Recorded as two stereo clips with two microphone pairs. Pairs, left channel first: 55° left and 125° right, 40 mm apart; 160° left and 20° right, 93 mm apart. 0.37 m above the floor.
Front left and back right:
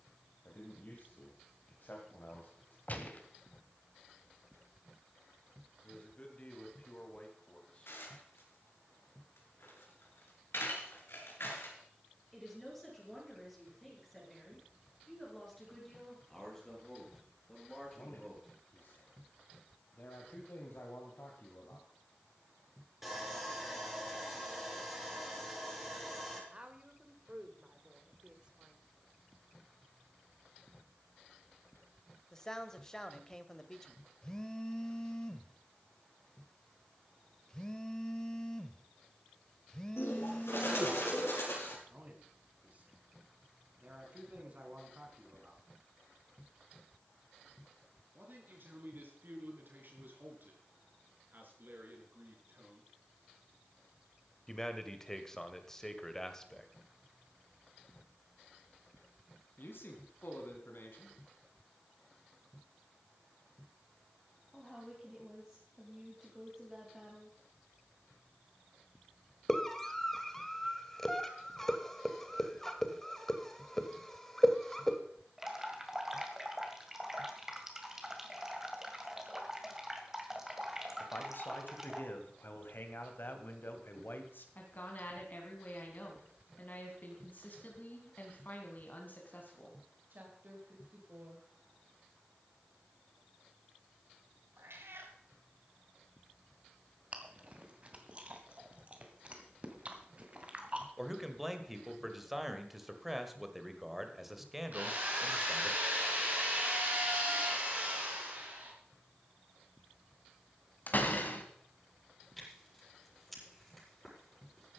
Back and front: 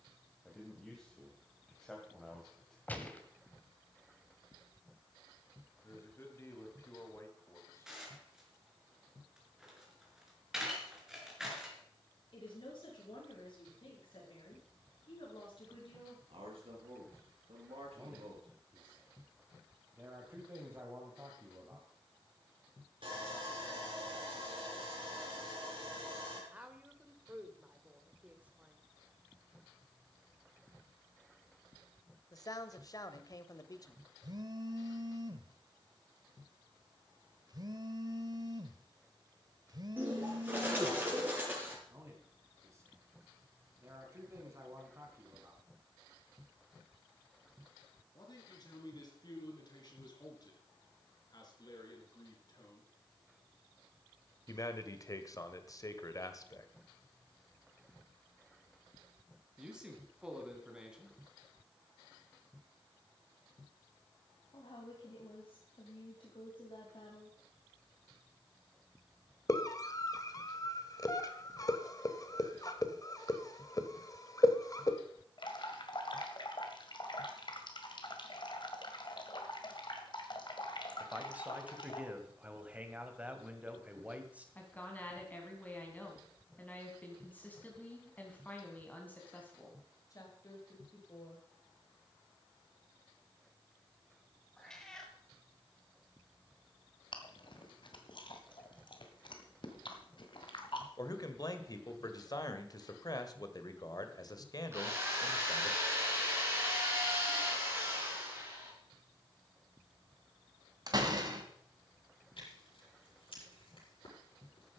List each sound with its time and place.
0.5 s a man speaking: 80° left, 2.5 m
2.9 s a gunshot: 90° left, 1.6 m
5.8 s a man speaking: 105° left, 3 m
7.9 s dishes clattering: 65° left, 4 m
12.3 s a woman speaking: 140° left, 6.5 m
16.3 s a man speaking: 25° right, 5.5 m
17.9 s a man speaking: 45° left, 2 m
23.0 s sawing: 40° right, 5 m
26.5 s a woman speaking: 80° right, 1.6 m
32.3 s a man speaking: 130° left, 1.2 m
34.2 s a phone buzzing: 10° right, 1.2 m
40.0 s a bird: 50° left, 5.5 m
41.9 s a man speaking: 75° right, 3.5 m
48.1 s a man speaking: 160° right, 4.5 m
54.5 s a man speaking: 130° left, 1.5 m
59.6 s a man speaking: 60° left, 3 m
64.5 s a woman speaking: 150° left, 3 m
69.5 s a scream: 130° left, 1.8 m
75.4 s dripping: 155° left, 2 m
81.0 s a man speaking: 55° left, 2 m
84.5 s a woman speaking: 90° left, 3 m
90.1 s a woman speaking: 155° right, 2.5 m
94.6 s a cat meowing: 115° right, 2 m
97.1 s chewing: straight behind, 2 m
101.0 s a man speaking: 150° left, 1.6 m
104.7 s a drill: 80° right, 4.5 m
110.9 s a door slam: 20° left, 2 m
112.4 s tearing paper: 140° left, 8 m